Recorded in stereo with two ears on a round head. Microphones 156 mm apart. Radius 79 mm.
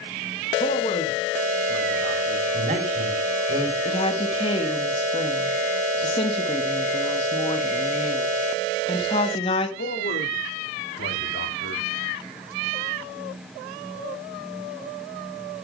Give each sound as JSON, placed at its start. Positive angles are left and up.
{"t": 0.6, "sound": "a man speaking", "side_deg": 35, "distance_m": 2.5}
{"t": 2.5, "sound": "a man speaking", "side_deg": -40, "distance_m": 4.5}
{"t": 3.9, "sound": "a woman speaking", "side_deg": 30, "distance_m": 2.0}
{"t": 9.8, "sound": "a man speaking", "side_deg": 60, "distance_m": 2.5}